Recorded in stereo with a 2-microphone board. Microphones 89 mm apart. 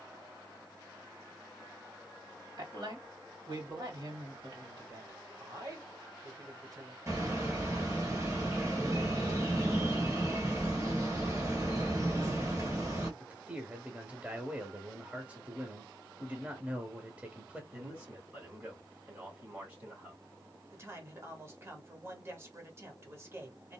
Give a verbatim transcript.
At length we bled him and put him to bed. Aye? Repeated the turner. Fear had begun to die away a little in the hearts of the women, who did not know what had taken place. Then the smith let him go, and off he marched in a huff. The time had almost come for one desperate attempt to escape, and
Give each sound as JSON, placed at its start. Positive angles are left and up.
{"t": 2.6, "sound": "a woman speaking", "side_deg": -55, "distance_m": 2.5}
{"t": 5.4, "sound": "a man speaking", "side_deg": -45, "distance_m": 1.1}
{"t": 7.1, "sound": "a bird", "side_deg": -35, "distance_m": 1.8}
{"t": 13.2, "sound": "a man speaking", "side_deg": -15, "distance_m": 0.9}
{"t": 17.7, "sound": "a man speaking", "side_deg": -25, "distance_m": 1.4}
{"t": 20.7, "sound": "a man speaking", "side_deg": -30, "distance_m": 1.1}